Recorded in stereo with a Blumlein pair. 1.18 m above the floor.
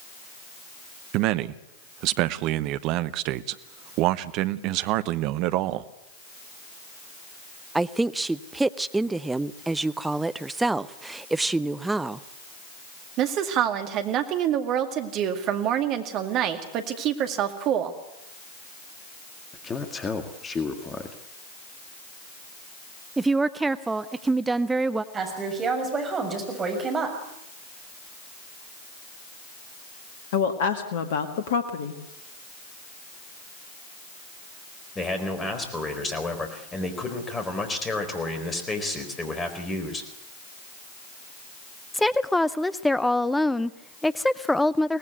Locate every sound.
1.1 s a man speaking: 40° right, 0.8 m
7.8 s a woman speaking: 10° right, 0.8 m
13.2 s a woman speaking: 35° right, 2 m
19.5 s a man speaking: 15° left, 1.9 m
23.2 s a woman speaking: 10° right, 0.7 m
25.1 s a woman speaking: 20° right, 6.5 m
30.3 s a woman speaking: 55° left, 1.6 m
35.0 s a man speaking: 15° left, 4.5 m
41.9 s a woman speaking: 5° left, 0.6 m